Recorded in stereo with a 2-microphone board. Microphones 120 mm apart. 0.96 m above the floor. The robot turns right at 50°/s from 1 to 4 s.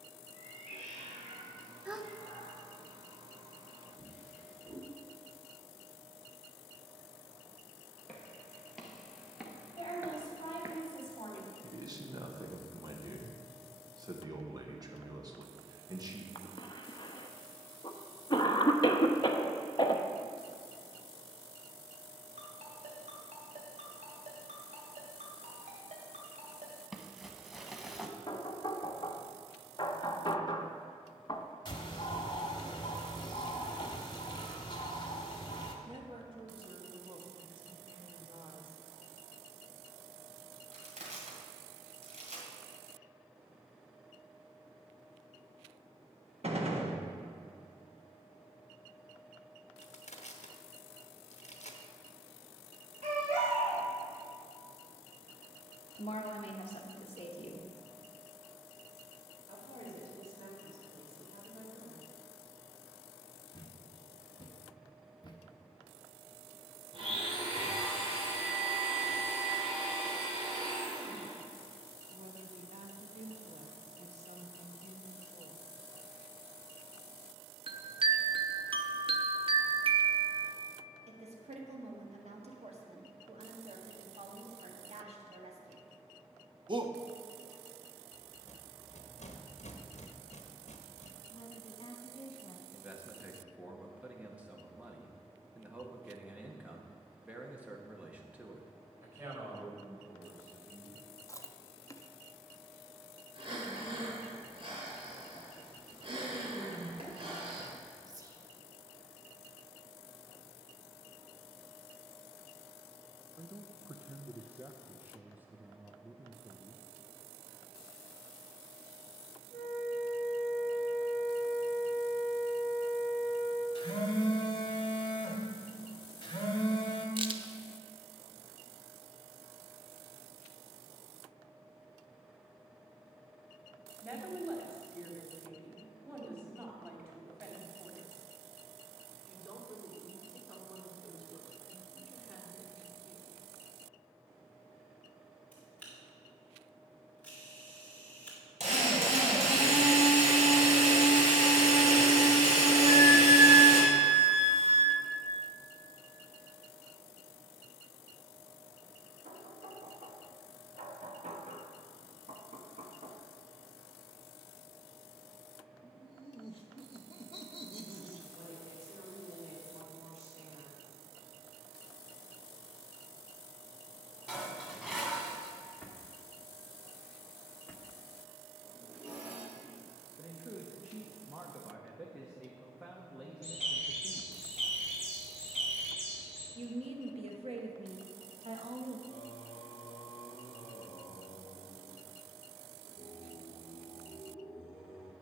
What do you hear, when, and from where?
0.3 s a cat meowing: 75° left, 4 m; by 2.7 s 160° left, 4 m
1.9 s a gasp: 10° right (ahead or behind), 0.6 m; by 2.1 s centre (ahead or behind), 0.6 m
4.0 s a drawer: 20° right (ahead or behind), 3.5 m
8.1 s footsteps: 5° left (ahead or behind), 1.5 m; by 10.8 s 30° right (ahead or behind), 1.0 m
9.8 s a woman speaking: 40° left (ahead or behind), 3 m
11.6 s a man speaking: 30° right (ahead or behind), 1.2 m
16.4 s a cough: 35° left (ahead or behind), 1.0 m
22.4 s a ringtone: 80° right, 2.0 m
26.9 s crumpling: centre (ahead or behind), 1.0 m
28.3 s knocking: 40° left (ahead or behind), 0.7 m
31.6 s a bird: 40° left (ahead or behind), 1.3 m
35.9 s a woman speaking: 45° right (ahead or behind), 1.6 m
40.7 s crushing: 75° right (ahead or behind), 2 m
46.4 s a gunshot: 60° right (ahead or behind), 1.2 m
49.8 s crushing: 70° left (ahead or behind), 1.0 m
53.0 s a baby crying: 80° right, 3 m
56.0 s a woman speaking: 50° left (ahead or behind), 1.0 m
59.5 s a woman speaking: 55° right (ahead or behind), 2.5 m
63.5 s a thud: 40° left (ahead or behind), 0.9 m
66.9 s a blender: 50° right (ahead or behind), 3 m
72.1 s a woman speaking: 65° right (ahead or behind), 1.0 m
77.7 s a chime: 50° right (ahead or behind), 0.8 m
81.1 s a woman speaking: 60° right (ahead or behind), 1.6 m
86.7 s a shout: 40° right (ahead or behind), 0.8 m
88.1 s a rattle: 70° left (ahead or behind), 0.9 m
91.3 s a woman speaking: 45° left (ahead or behind), 1.1 m
92.7 s a man speaking: 10° right (ahead or behind), 1.2 m
99.0 s a man speaking: 20° right (ahead or behind), 4 m
101.3 s chewing: 25° left (ahead or behind), 0.5 m
103.3 s breathing: 50° right (ahead or behind), 2.5 m
108.1 s whispering: 30° right (ahead or behind), 1.4 m
113.4 s a man speaking: 15° right (ahead or behind), 0.5 m
119.5 s a flute: 20° left (ahead or behind), 2.5 m
123.8 s a phone buzzing: 40° left (ahead or behind), 1.2 m
127.2 s a crack: 45° right (ahead or behind), 0.6 m
134.0 s a woman speaking: 15° right (ahead or behind), 3 m
139.2 s a woman speaking: centre (ahead or behind), 2 m
145.5 s a camera shutter: 10° left (ahead or behind), 2.5 m
148.6 s a drill: 80° right, 4 m
152.8 s a flute: 50° right (ahead or behind), 1.2 m
159.2 s knocking: 75° right (ahead or behind), 0.9 m
165.8 s laughter: 35° left (ahead or behind), 0.7 m
168.3 s a woman speaking: 65° right (ahead or behind), 3.5 m
174.3 s dishes clattering: 5° right (ahead or behind), 2.0 m
175.8 s a drawer: 15° left (ahead or behind), 1.2 m
178.6 s a zipper: 15° right (ahead or behind), 2 m
180.2 s a man speaking: 10° right (ahead or behind), 1.1 m
183.4 s a bird: 85° right, 3 m
186.6 s a woman speaking: 60° right (ahead or behind), 1.2 m
189.1 s singing: 50° left (ahead or behind), 0.7 m